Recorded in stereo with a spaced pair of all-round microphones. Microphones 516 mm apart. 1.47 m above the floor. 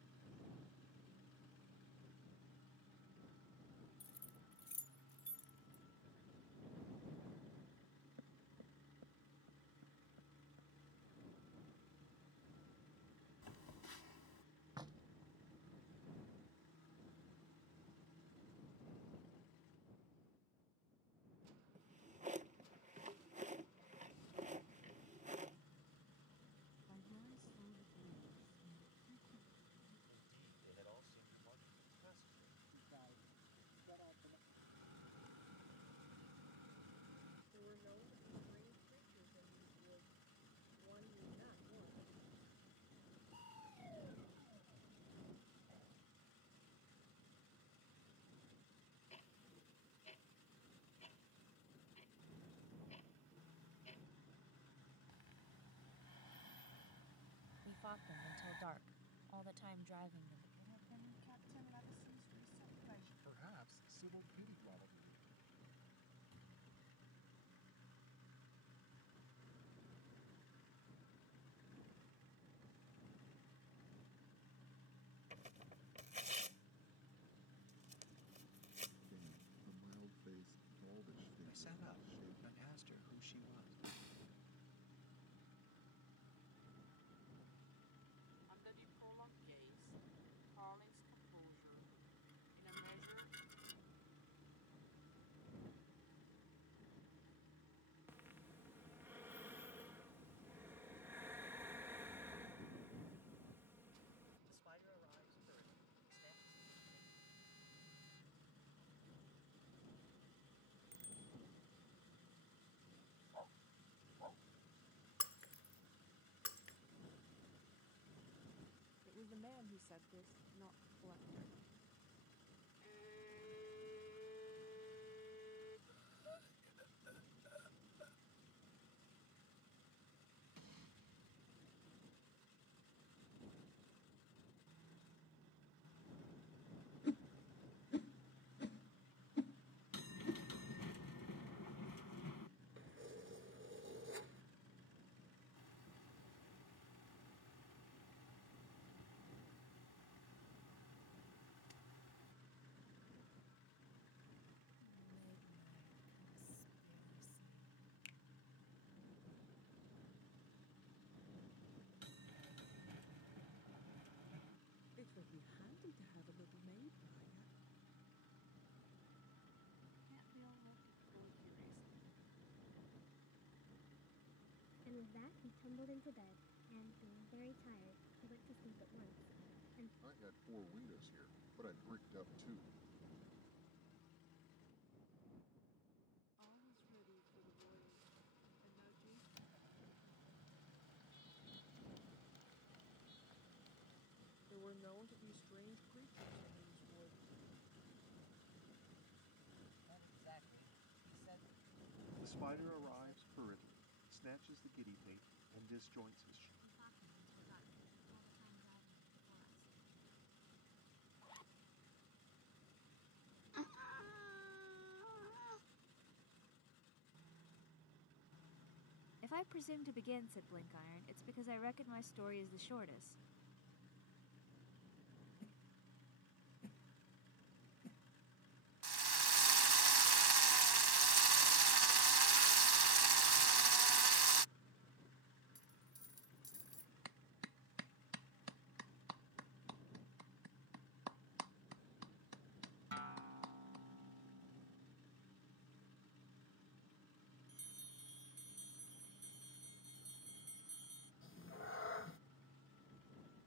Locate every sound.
4.0 s keys jangling: 70° left (ahead or behind); by 5.8 s 60° left (ahead or behind)
7.8 s knocking: 75° right (ahead or behind)
13.4 s a phone buzzing: 45° left (ahead or behind)
14.8 s knocking: 10° right (ahead or behind)
21.8 s a drawer: 15° right (ahead or behind)
26.9 s a woman speaking: 10° left (ahead or behind)
30.1 s a man speaking: 75° right (ahead or behind)
32.7 s a man speaking: 60° right (ahead or behind)
34.5 s a microwave: 70° right (ahead or behind)
37.5 s a woman speaking: 25° right (ahead or behind)
43.3 s crushing: 85° right
49.1 s ticking: 15° left (ahead or behind)
55.1 s breathing: 45° right (ahead or behind)
57.6 s a woman speaking: 75° right (ahead or behind)
60.6 s a woman speaking: 45° right (ahead or behind)
63.2 s a man speaking: 70° right (ahead or behind)
66.3 s a cupboard door: 30° left (ahead or behind)
75.3 s tearing paper: 15° right (ahead or behind)
79.1 s a man speaking: 25° right (ahead or behind)
81.5 s a man speaking: 85° left
83.8 s a snare drum: 50° right (ahead or behind)
88.5 s a woman speaking: 45° right (ahead or behind)
92.3 s dishes clattering: 85° right
98.1 s breathing: 5° right (ahead or behind)
104.5 s a man speaking: 75° right (ahead or behind)
106.1 s a trumpet: 80° right
110.9 s a bicycle bell: 70° right (ahead or behind)
113.3 s a dog barking: 60° right (ahead or behind)
115.2 s breaking glass: 25° left (ahead or behind)
119.0 s a woman speaking: 5° right (ahead or behind)
122.8 s a violin: 15° left (ahead or behind)
125.9 s breathing: 80° right
130.6 s an explosion: 40° right (ahead or behind)
137.0 s a whoosh: 20° left (ahead or behind)
139.9 s a bell: 40° left (ahead or behind)
142.8 s keys jangling: 25° right (ahead or behind)
145.6 s a hiss: 50° left (ahead or behind)
154.8 s whispering: 80° left
158.1 s a finger snap: 70° left (ahead or behind)
162.0 s a bell: 60° right (ahead or behind)
165.0 s a woman speaking: 20° left (ahead or behind)
170.1 s a woman speaking: 40° right (ahead or behind)
174.8 s a woman speaking: 20° left (ahead or behind)
180.0 s a man speaking: 10° right (ahead or behind)
186.4 s a woman speaking: 30° left (ahead or behind)
189.4 s footsteps: 60° right (ahead or behind); by 194.0 s 70° right (ahead or behind)
194.5 s a woman speaking: 10° left (ahead or behind)
196.2 s an explosion: 85° left
199.9 s a man speaking: 50° right (ahead or behind)
202.2 s a man speaking: 60° right (ahead or behind)
206.6 s a woman speaking: 55° right (ahead or behind)
211.2 s a zipper: 10° left (ahead or behind)
213.5 s a scream: 35° right (ahead or behind)
219.2 s a woman speaking: 40° left (ahead or behind)
225.4 s a whoosh: 20° left (ahead or behind)
228.8 s a drill: 50° right (ahead or behind)
235.6 s a dropped coin: 10° right (ahead or behind)
237.1 s a clap: 45° right (ahead or behind)
242.9 s a guitar: 70° right (ahead or behind)
247.5 s a bell: 55° right (ahead or behind)
251.2 s a cat meowing: 25° left (ahead or behind)